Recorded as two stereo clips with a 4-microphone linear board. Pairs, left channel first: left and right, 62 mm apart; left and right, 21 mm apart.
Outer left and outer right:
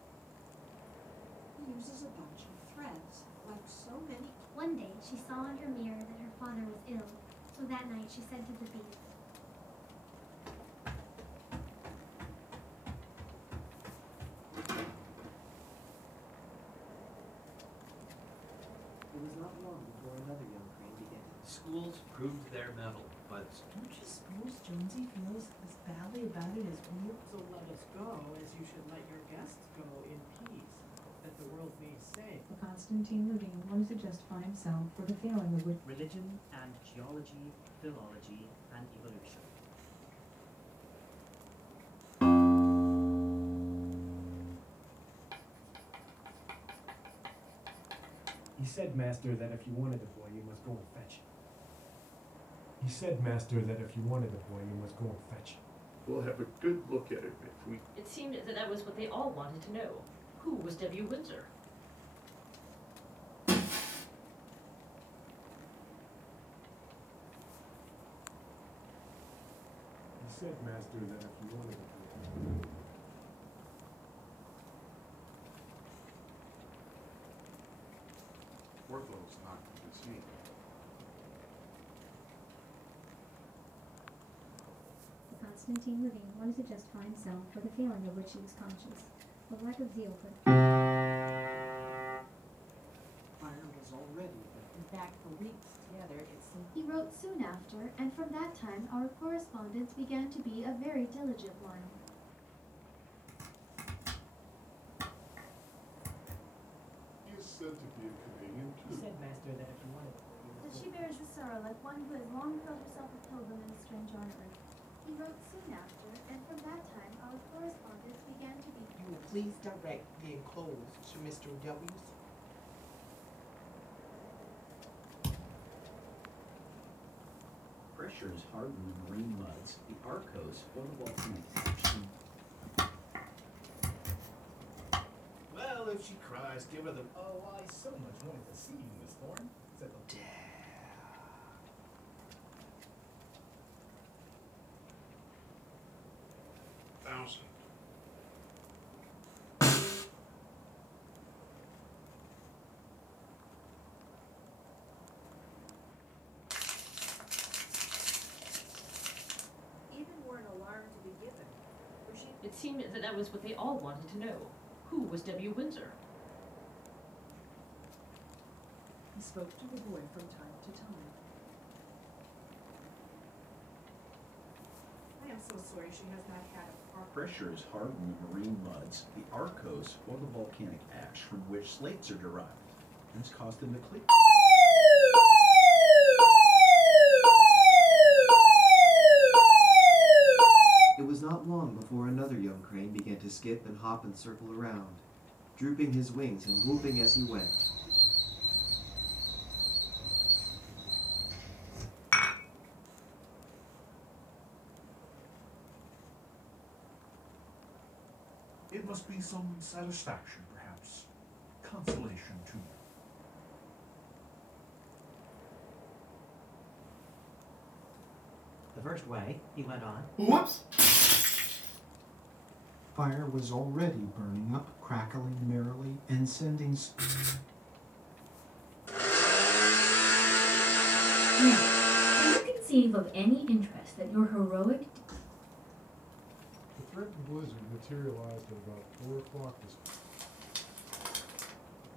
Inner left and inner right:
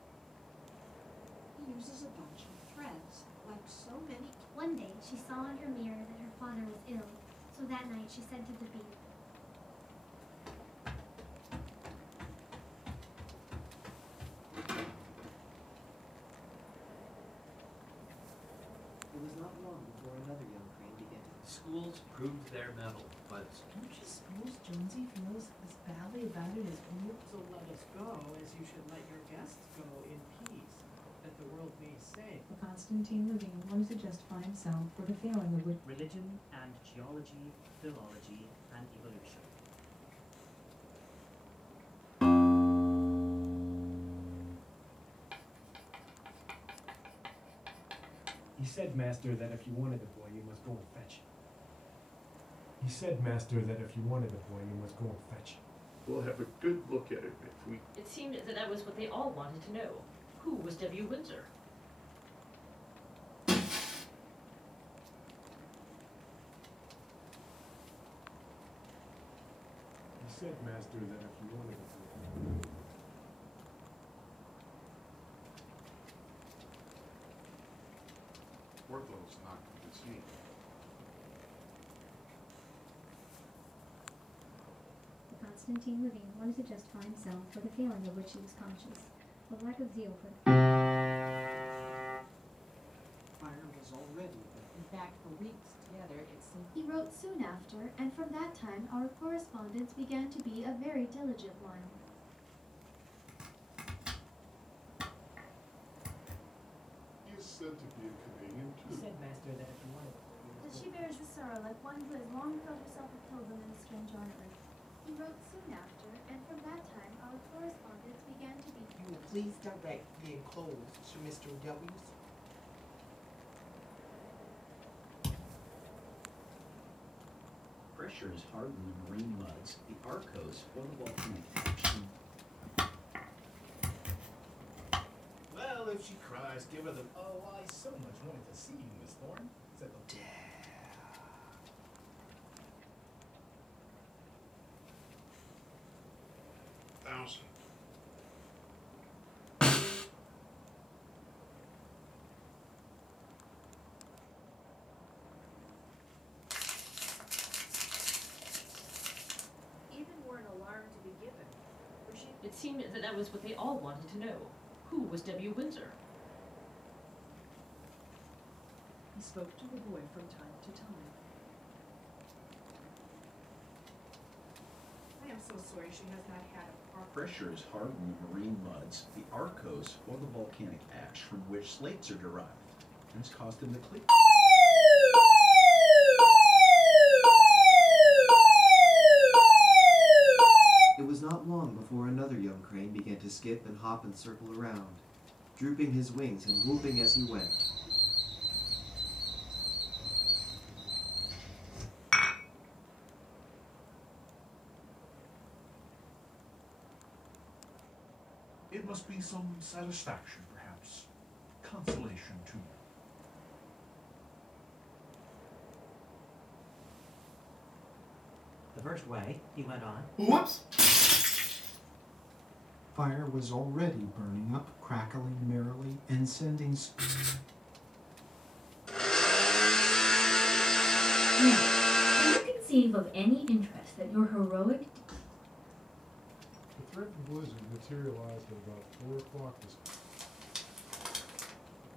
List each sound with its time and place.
1.6 s a woman speaking: 45° right (ahead or behind), 2.5 m
4.5 s a woman speaking: 5° right (ahead or behind), 1.9 m
10.5 s running footsteps: 20° right (ahead or behind), 0.7 m; by 14.3 s 45° right (ahead or behind), 3 m
14.5 s a rattle: 65° right (ahead or behind), 0.8 m
19.1 s a man speaking: 45° right (ahead or behind), 3 m
21.4 s a man speaking: centre (ahead or behind), 1.1 m
23.7 s a woman speaking: 10° left (ahead or behind), 1.5 m
27.3 s a woman speaking: 30° right (ahead or behind), 1.4 m
32.5 s a woman speaking: 20° right (ahead or behind), 1.4 m
35.8 s a man speaking: 15° left (ahead or behind), 1.6 m
42.2 s a guitar: 20° left (ahead or behind), 1.1 m
45.3 s writing: 80° right, 0.8 m
48.6 s a man speaking: 45° right (ahead or behind), 3 m
52.8 s a man speaking: 5° right (ahead or behind), 1.1 m
56.1 s a man speaking: 25° right (ahead or behind), 1.5 m
58.0 s a woman speaking: 5° right (ahead or behind), 1.6 m
63.5 s breaking glass: 40° right (ahead or behind), 2 m
70.2 s a man speaking: 45° right (ahead or behind), 1.6 m
72.2 s a whoosh: 10° right (ahead or behind), 0.7 m
78.9 s a man speaking: 40° right (ahead or behind), 1.4 m
85.3 s a woman speaking: 45° right (ahead or behind), 2 m
90.5 s a piano: 35° right (ahead or behind), 1.1 m
93.4 s a man speaking: 45° right (ahead or behind), 2.5 m
94.7 s a woman speaking: 25° right (ahead or behind), 1.1 m
96.8 s a woman speaking: 20° left (ahead or behind), 1.3 m
103.3 s chopping: 50° right (ahead or behind), 1.0 m
107.2 s a man speaking: 20° right (ahead or behind), 2 m
108.8 s a man speaking: 10° right (ahead or behind), 2.5 m
110.6 s a woman speaking: 25° left (ahead or behind), 1.0 m
115.0 s a woman speaking: 45° right (ahead or behind), 1.4 m
119.0 s a woman speaking: 15° left (ahead or behind), 1.2 m
125.2 s a thud: 20° left (ahead or behind), 1.0 m
128.0 s a man speaking: 35° right (ahead or behind), 3 m
131.1 s chopping: 75° right (ahead or behind), 0.6 m
135.5 s a man speaking: centre (ahead or behind), 1.8 m
137.1 s a man speaking: 25° right (ahead or behind), 2.5 m
140.1 s whispering: 20° right (ahead or behind), 1.1 m
147.0 s a man speaking: 35° right (ahead or behind), 1.2 m
149.6 s a snare drum: 55° left (ahead or behind), 0.6 m
156.5 s crumpling: 10° right (ahead or behind), 0.8 m
159.9 s a woman speaking: 45° right (ahead or behind), 1.7 m
162.4 s a woman speaking: 10° left (ahead or behind), 1.4 m
169.2 s a woman speaking: 45° right (ahead or behind), 1.7 m
175.2 s a woman speaking: 40° right (ahead or behind), 2 m
177.1 s a man speaking: 35° right (ahead or behind), 1.7 m
184.1 s a fire alarm: 20° right (ahead or behind), 2.5 m
191.0 s a man speaking: 15° left (ahead or behind), 1.5 m
196.5 s a squeak: 50° right (ahead or behind), 2.5 m
202.1 s dishes clattering: 30° left (ahead or behind), 0.9 m
208.7 s a man speaking: 55° right (ahead or behind), 2.0 m
211.9 s a thud: 5° right (ahead or behind), 0.9 m
218.8 s a man speaking: 15° left (ahead or behind), 1.7 m
220.2 s breaking glass: 25° right (ahead or behind), 1.1 m
222.9 s a man speaking: 20° right (ahead or behind), 1.1 m
227.0 s writing: 40° right (ahead or behind), 2.5 m
228.9 s a blender: 35° left (ahead or behind), 0.7 m
231.4 s a woman speaking: 5° right (ahead or behind), 2 m
235.1 s keys jangling: 55° right (ahead or behind), 1.5 m
236.8 s a man speaking: 10° left (ahead or behind), 1.1 m
239.8 s frying: 25° right (ahead or behind), 1.3 m